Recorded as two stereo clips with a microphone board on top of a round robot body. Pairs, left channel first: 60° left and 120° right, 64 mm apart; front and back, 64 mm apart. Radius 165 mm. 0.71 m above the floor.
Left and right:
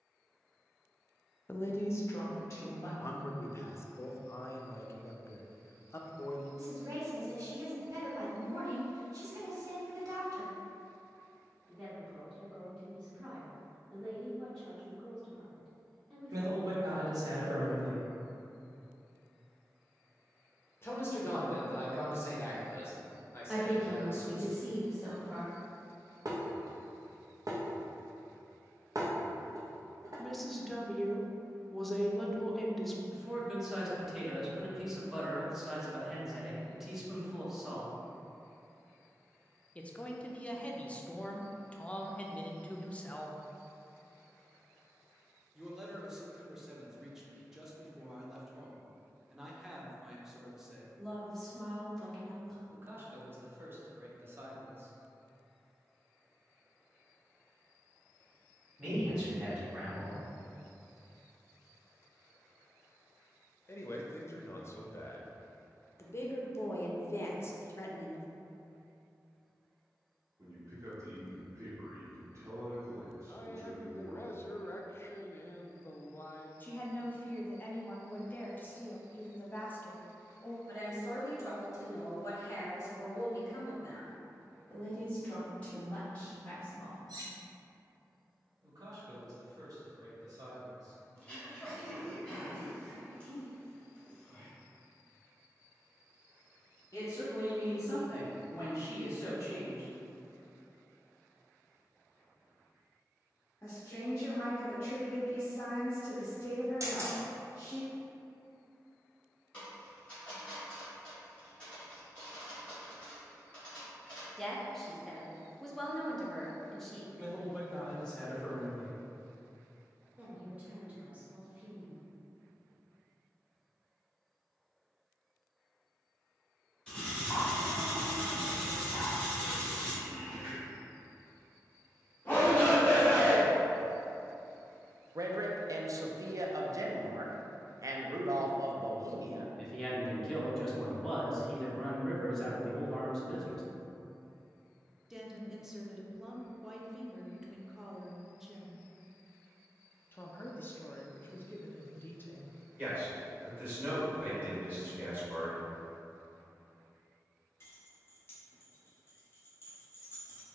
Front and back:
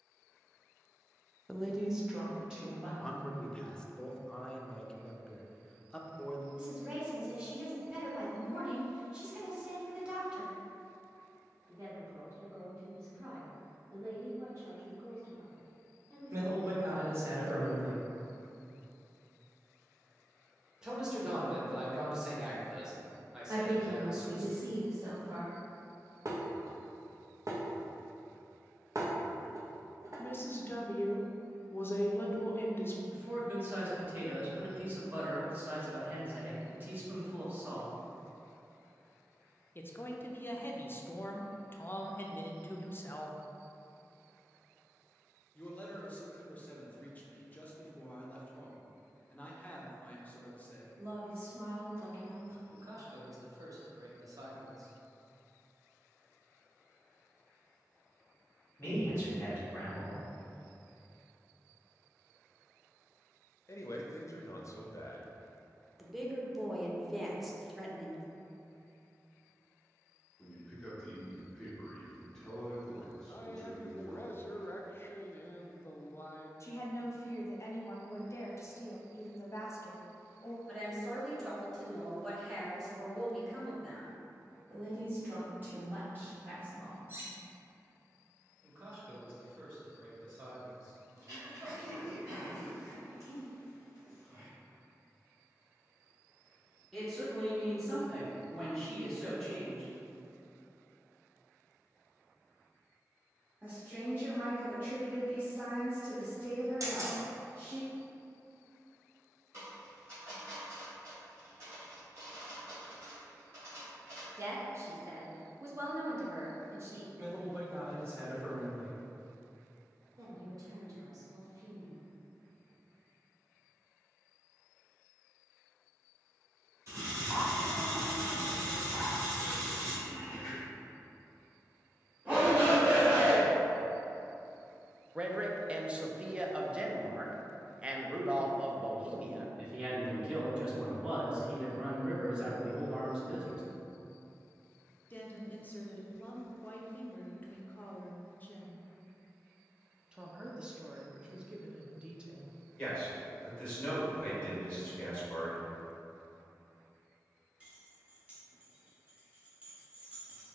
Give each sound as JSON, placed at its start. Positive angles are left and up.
{"t": 1.5, "sound": "a woman speaking", "azimuth_deg": 90, "distance_m": 0.5}
{"t": 3.0, "sound": "a man speaking", "azimuth_deg": 75, "distance_m": 0.6}
{"t": 6.5, "sound": "a woman speaking", "azimuth_deg": -105, "distance_m": 1.8}
{"t": 11.7, "sound": "a woman speaking", "azimuth_deg": 140, "distance_m": 1.9}
{"t": 16.3, "sound": "a man speaking", "azimuth_deg": -130, "distance_m": 1.1}
{"t": 20.8, "sound": "a man speaking", "azimuth_deg": 105, "distance_m": 1.0}
{"t": 23.5, "sound": "a woman speaking", "azimuth_deg": 155, "distance_m": 0.8}
{"t": 26.2, "sound": "dishes clattering", "azimuth_deg": -145, "distance_m": 0.7}
{"t": 30.2, "sound": "a woman speaking", "azimuth_deg": -25, "distance_m": 0.7}
{"t": 33.1, "sound": "a man speaking", "azimuth_deg": 160, "distance_m": 1.2}
{"t": 39.8, "sound": "a man speaking", "azimuth_deg": 5, "distance_m": 0.6}
{"t": 45.5, "sound": "a man speaking", "azimuth_deg": -40, "distance_m": 0.9}
{"t": 51.0, "sound": "a woman speaking", "azimuth_deg": 145, "distance_m": 1.7}
{"t": 52.7, "sound": "a man speaking", "azimuth_deg": -170, "distance_m": 1.0}
{"t": 58.8, "sound": "a man speaking", "azimuth_deg": -50, "distance_m": 1.4}
{"t": 63.7, "sound": "a man speaking", "azimuth_deg": 25, "distance_m": 0.6}
{"t": 66.0, "sound": "a woman speaking", "azimuth_deg": 95, "distance_m": 0.8}
{"t": 70.4, "sound": "a man speaking", "azimuth_deg": -80, "distance_m": 1.3}
{"t": 73.3, "sound": "a man speaking", "azimuth_deg": 35, "distance_m": 0.5}
{"t": 76.6, "sound": "a woman speaking", "azimuth_deg": 10, "distance_m": 0.8}
{"t": 80.7, "sound": "a woman speaking", "azimuth_deg": 95, "distance_m": 1.7}
{"t": 84.7, "sound": "a woman speaking", "azimuth_deg": 130, "distance_m": 1.7}
{"t": 87.1, "sound": "cutlery clinking", "azimuth_deg": -115, "distance_m": 0.9}
{"t": 88.6, "sound": "a man speaking", "azimuth_deg": -125, "distance_m": 1.4}
{"t": 91.2, "sound": "throat clearing", "azimuth_deg": 135, "distance_m": 1.0}
{"t": 96.9, "sound": "a woman speaking", "azimuth_deg": 100, "distance_m": 2.0}
{"t": 103.6, "sound": "a woman speaking", "azimuth_deg": 120, "distance_m": 1.2}
{"t": 106.8, "sound": "a camera shutter", "azimuth_deg": -155, "distance_m": 1.1}
{"t": 109.5, "sound": "a dropped coin", "azimuth_deg": 135, "distance_m": 1.8}
{"t": 114.4, "sound": "a woman speaking", "azimuth_deg": 145, "distance_m": 1.0}
{"t": 117.2, "sound": "a man speaking", "azimuth_deg": 140, "distance_m": 1.8}
{"t": 120.2, "sound": "a woman speaking", "azimuth_deg": 175, "distance_m": 1.3}
{"t": 126.9, "sound": "cutlery clinking", "azimuth_deg": 135, "distance_m": 1.6}
{"t": 132.2, "sound": "a shout", "azimuth_deg": 120, "distance_m": 1.8}
{"t": 135.2, "sound": "a man speaking", "azimuth_deg": -110, "distance_m": 0.6}
{"t": 139.6, "sound": "a man speaking", "azimuth_deg": 135, "distance_m": 1.1}
{"t": 145.1, "sound": "a woman speaking", "azimuth_deg": -40, "distance_m": 0.8}
{"t": 150.1, "sound": "a woman speaking", "azimuth_deg": 110, "distance_m": 0.5}
{"t": 152.8, "sound": "a man speaking", "azimuth_deg": -65, "distance_m": 1.6}
{"t": 157.6, "sound": "keys jangling", "azimuth_deg": 110, "distance_m": 1.0}